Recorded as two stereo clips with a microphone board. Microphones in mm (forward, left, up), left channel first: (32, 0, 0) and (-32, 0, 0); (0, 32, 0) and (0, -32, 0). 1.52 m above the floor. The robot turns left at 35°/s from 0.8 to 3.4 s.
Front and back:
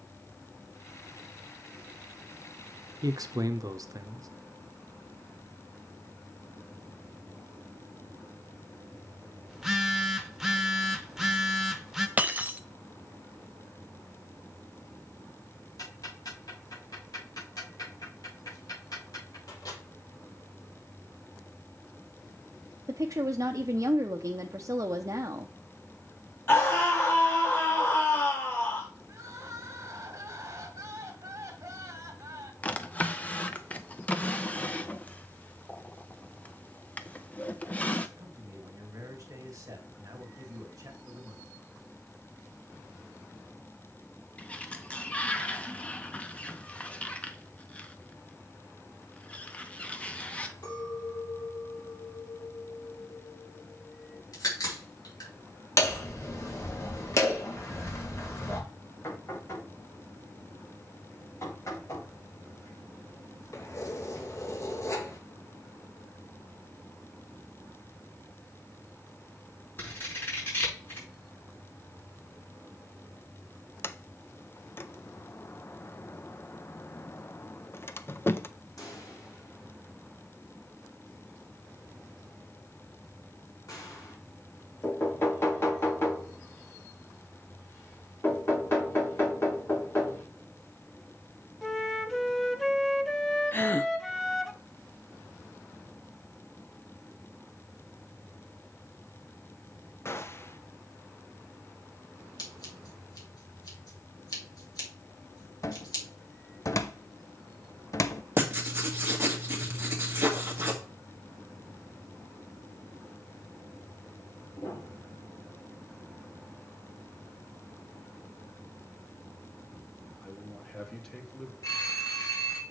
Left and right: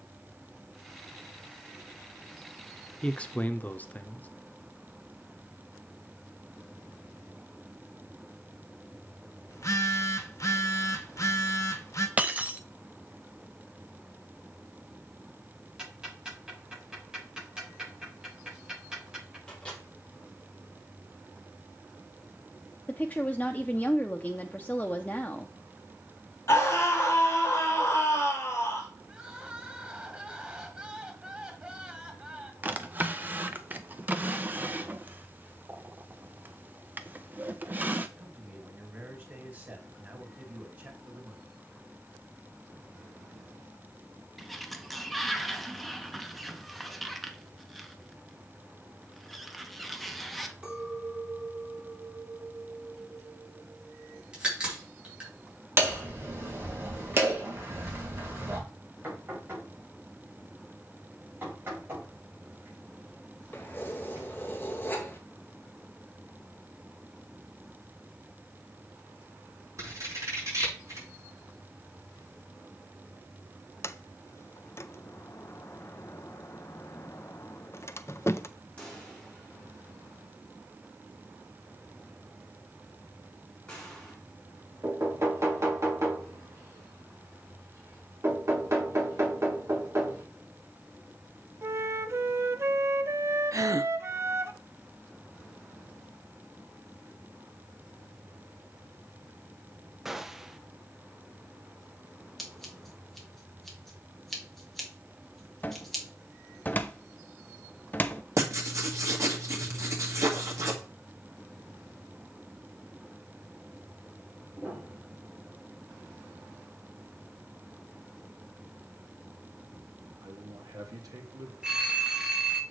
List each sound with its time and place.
3.0 s a man speaking: 165° left, 0.7 m; by 4.3 s 150° left, 0.7 m
9.5 s a phone buzzing: 95° left, 1.2 m
12.2 s breaking glass: 140° right, 0.7 m
15.8 s ticking: 15° right, 5 m
19.5 s a microwave: 15° left, 3 m
22.9 s a woman speaking: 155° left, 0.6 m
26.5 s a scream: 45° left, 1.9 m
29.1 s crying: 160° right, 1.9 m
32.6 s a drawer: 55° right, 0.7 m
38.2 s a man speaking: 150° right, 2 m
44.4 s a sliding door: straight ahead, 0.9 m
50.6 s a clink: 10° right, 3 m
54.3 s a crack: 20° right, 4 m
55.8 s hammering: 40° right, 2.5 m
59.0 s knocking: 40° right, 5 m
63.5 s keys jangling: 35° left, 1.3 m
69.8 s scissors: 55° right, 6 m
73.8 s a sliding door: 45° left, 0.5 m
78.8 s a pop: 15° left, 4 m
84.8 s knocking: 50° right, 3 m
91.6 s a flute: 90° right, 0.7 m
93.5 s a gasp: 60° right, 0.7 m
100.0 s a gunshot: 10° right, 0.6 m
102.4 s scissors: 5° left, 2.5 m
105.6 s a cupboard door: 30° left, 0.6 m
108.4 s writing: 130° right, 1.7 m
114.6 s a piano: 20° right, 3 m
120.2 s a man speaking: 80° right, 1.9 m
121.6 s a phone ringing: 15° right, 1.6 m